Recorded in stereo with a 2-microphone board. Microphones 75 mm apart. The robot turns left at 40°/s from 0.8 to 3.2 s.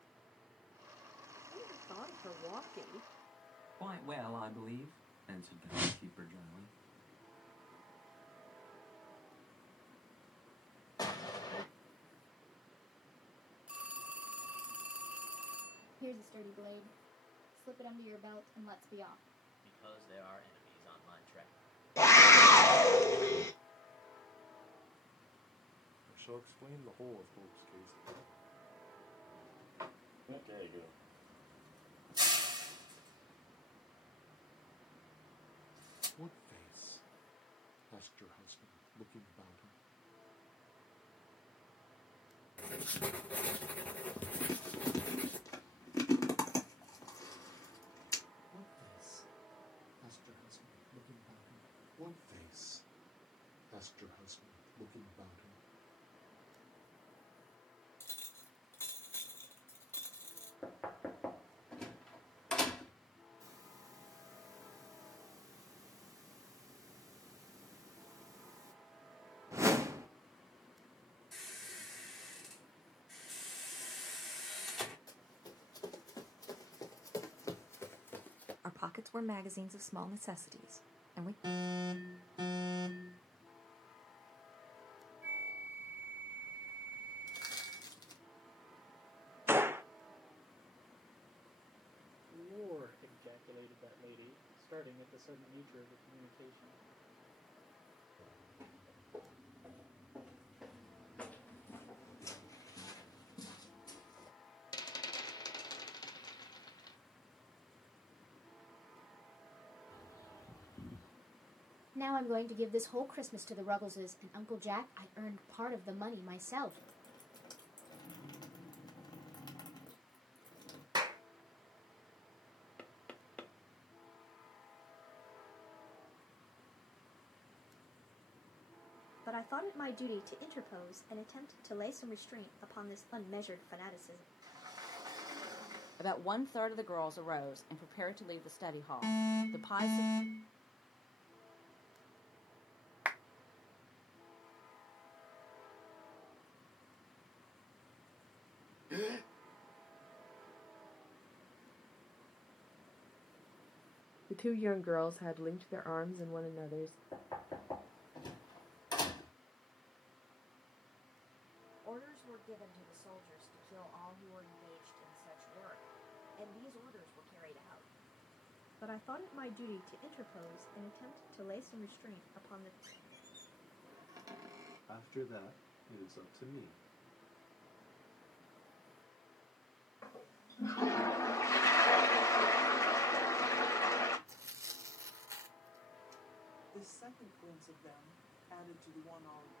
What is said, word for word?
I never thought of her walking. Quite well, I believe, answered the housekeeper dryly. Here's a sturdy blade. Slip it under your belt and let's be off. Because there are enemies on my track. I shall explain the whole of Hope's case. There you go. What face? Asked your husband, looking about him. What face? Asked your husband, looking about him. What face? Asked your husband, looking about him. Our pockets were magazines of small necessities, and we... Lord, ejaculated that lady, starting at the sudden nature of the communication. Now I'm going to give this whole Christmas to the Ruggleses, and Uncle Jack, I earned part of the money myself. But I thought it my duty to interpose and attempt to lay some restraint upon this unmeasured fanaticism. About one-third of the girls arose and prepared to leave the study hall. The pies... The two young girls had linked their arms in one another's. Orders were given to the soldiers to kill all who were engaged in such work, and these orders were carried out. But I thought it my duty to interpose and attempt to lay some restraint upon the... After that, it is up to me. The second glimpse of them, added to the one already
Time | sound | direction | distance
1.5 | a woman speaking | 40° left | 0.8 m
3.8 | a man speaking | 25° right (ahead or behind) | 1.6 m
5.7 | a whoosh | 25° right (ahead or behind) | 1.2 m
11.0 | an explosion | 60° left (ahead or behind) | 1.6 m
13.7 | a phone ringing | 15° right (ahead or behind) | 1.2 m
16.0 | a woman speaking | 55° right (ahead or behind) | 1.4 m
19.6 | a man speaking | 20° left (ahead or behind) | 1.6 m
22.0 | a scream | 40° left (ahead or behind) | 1.0 m
26.1 | a man speaking | 30° right (ahead or behind) | 0.8 m
28.1 | a drawer | 45° right (ahead or behind) | 1.3 m
30.3 | a rattle | 65° right (ahead or behind) | 1.8 m
36.2 | a man speaking | 25° left (ahead or behind) | 0.7 m
42.6 | writing | 20° left (ahead or behind) | 0.9 m
44.4 | chewing | 45° left (ahead or behind) | 1.7 m
48.5 | a man speaking | 65° right (ahead or behind) | 2 m
52.0 | a man speaking | 35° right (ahead or behind) | 1.9 m
58.0 | a clink | 35° left (ahead or behind) | 0.9 m
60.6 | knocking | 10° left (ahead or behind) | 1.2 m
63.4 | a hiss | 50° right (ahead or behind) | 0.9 m
69.5 | a whoosh | 40° right (ahead or behind) | 0.8 m
71.3 | a squeak | 5° left (ahead or behind) | 1.2 m
75.1 | running footsteps | 55° left (ahead or behind) | 2 m
78.6 | a woman speaking | 35° right (ahead or behind) | 0.7 m
81.4 | an alarm | 75° right (ahead or behind) | 1.5 m
85.2 | a flute | 20° right (ahead or behind) | 0.8 m
87.3 | crushing | 65° left (ahead or behind) | 1.3 m
89.5 | a gunshot | 30° right (ahead or behind) | 0.6 m
92.3 | a man speaking | 50° right (ahead or behind) | 1.5 m
98.2 | footsteps | 40° right (ahead or behind) | 2.0 m
104.7 | a rattle | 65° left (ahead or behind) | 0.8 m
109.9 | a bird | 45° left (ahead or behind) | 1.1 m
112.0 | a woman speaking | 35° right (ahead or behind) | 0.9 m
116.7 | dripping | 70° left (ahead or behind) | 1.7 m
121.0 | a clap | 70° right (ahead or behind) | 1.1 m
122.8 | knocking | 20° left (ahead or behind) | 0.7 m
129.3 | a woman speaking | 45° left (ahead or behind) | 1.0 m
134.4 | a sliding door | 60° right (ahead or behind) | 0.9 m
136.0 | a woman speaking | 60° left (ahead or behind) | 0.6 m
139.0 | an alarm | 40° left (ahead or behind) | 2.5 m
143.1 | a clap | 20° right (ahead or behind) | 0.7 m
148.9 | a gasp | 20° right (ahead or behind) | 1.2 m
154.3 | a woman speaking | 20° left (ahead or behind) | 0.5 m
157.1 | knocking | 70° left (ahead or behind) | 2.0 m
161.8 | a woman speaking | 10° right (ahead or behind) | 1.1 m
168.8 | a woman speaking | 30° left (ahead or behind) | 0.5 m
172.8 | a squeak | 50° right (ahead or behind) | 1.1 m
174.9 | a man speaking | 55° left (ahead or behind) | 1.4 m
180.0 | a toilet flushing | 45° left (ahead or behind) | 0.8 m
184.3 | tearing paper | 40° right (ahead or behind) | 0.6 m
186.7 | a woman speaking | 45° left (ahead or behind) | 2 m